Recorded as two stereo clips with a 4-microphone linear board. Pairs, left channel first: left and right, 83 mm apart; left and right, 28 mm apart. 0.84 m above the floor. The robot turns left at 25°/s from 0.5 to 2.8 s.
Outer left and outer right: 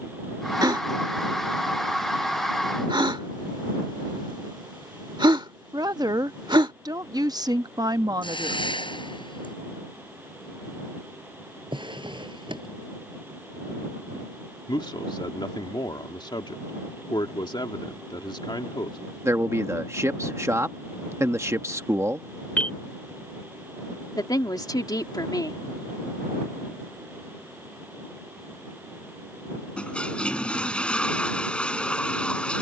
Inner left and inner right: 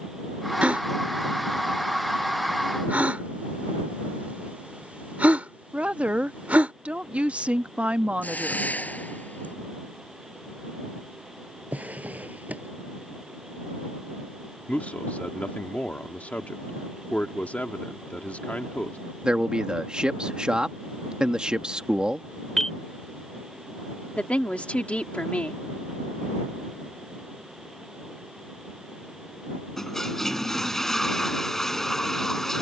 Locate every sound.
0.6 s a gasp: 55° right (ahead or behind); by 6.7 s 70° right (ahead or behind)
5.7 s a woman speaking: 55° right (ahead or behind)
8.2 s a hiss: 90° left
11.7 s a drawer: 85° right
14.7 s a man speaking: 70° left (ahead or behind)
19.2 s a man speaking: 35° right (ahead or behind)
22.6 s a bell: 20° left (ahead or behind)
24.2 s a woman speaking: 55° left (ahead or behind)
29.8 s a toilet flushing: 15° left (ahead or behind)